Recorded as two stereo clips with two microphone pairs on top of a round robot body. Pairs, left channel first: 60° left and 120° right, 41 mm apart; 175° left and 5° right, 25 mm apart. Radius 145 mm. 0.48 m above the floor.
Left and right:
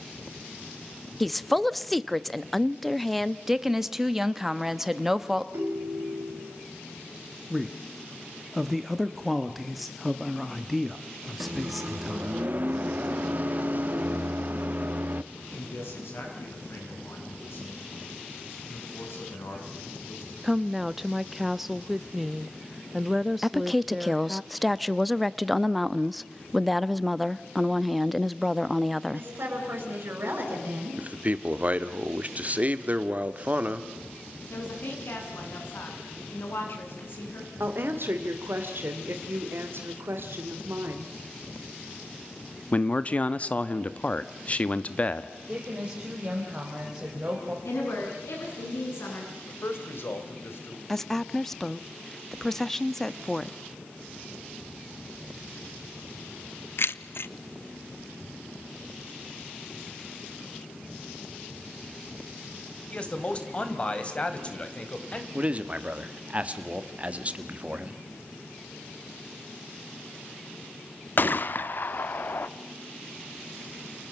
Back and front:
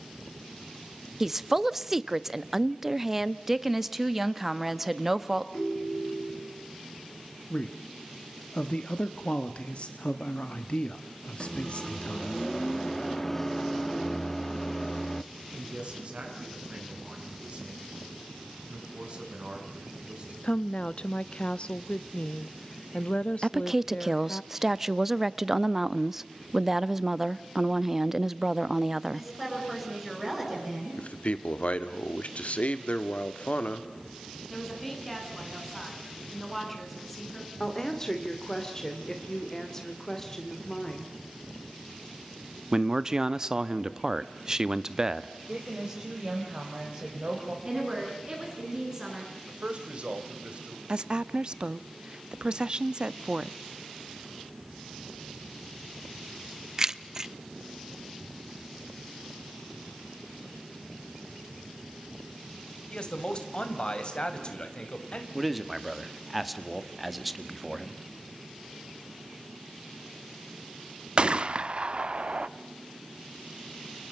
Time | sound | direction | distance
1.2 | a woman speaking | 30° right | 0.8 m
3.5 | a woman speaking | 55° right | 1.3 m
5.5 | a ringtone | 125° right | 4 m
7.5 | a man speaking | 155° left | 1.4 m
11.4 | a microwave | 100° right | 1.1 m
15.3 | a man speaking | 40° left | 8 m
20.4 | a woman speaking | 165° left | 0.7 m
23.4 | a woman speaking | 35° right | 0.7 m
29.1 | a woman speaking | 85° right | 7.5 m
31.0 | a man speaking | 160° right | 1.6 m
34.5 | a woman speaking | 90° left | 6.5 m
37.6 | a woman speaking | 110° right | 2.5 m
42.7 | a man speaking | 30° left | 1.1 m
45.5 | a woman speaking | 55° right | 4 m
47.6 | a woman speaking | 60° left | 8.5 m
49.5 | a man speaking | 35° left | 3 m
50.9 | a woman speaking | 20° right | 0.8 m
56.8 | keys jangling | 55° left | 0.7 m
62.9 | a man speaking | 125° left | 3.5 m
65.3 | a man speaking | 85° right | 1.7 m
71.2 | a gunshot | 30° left | 1.0 m